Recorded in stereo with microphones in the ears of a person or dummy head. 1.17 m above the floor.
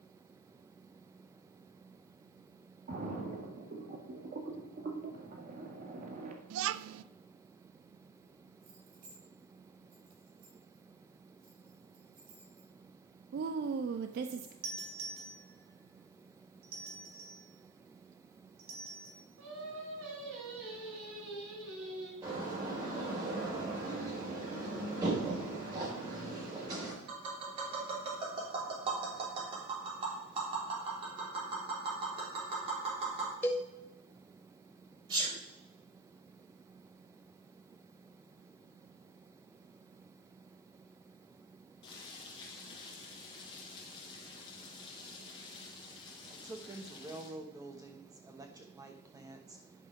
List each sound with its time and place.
2.9 s a splash: 50° right (ahead or behind), 1.7 m
6.5 s a child speaking: 75° right (ahead or behind), 0.6 m
8.6 s keys jangling: 50° right (ahead or behind), 2 m
13.3 s a woman speaking: 55° right (ahead or behind), 0.6 m
14.6 s a doorbell: 55° right (ahead or behind), 3 m
19.4 s singing: 75° right (ahead or behind), 4.5 m
22.2 s a door slam: 20° right (ahead or behind), 4 m
27.1 s tapping: 35° right (ahead or behind), 3.5 m
33.4 s a cowbell: 15° left (ahead or behind), 0.9 m
35.1 s a sneeze: 25° right (ahead or behind), 4.5 m
41.8 s boiling: 30° left (ahead or behind), 2.5 m
46.3 s a woman speaking: 15° right (ahead or behind), 1.0 m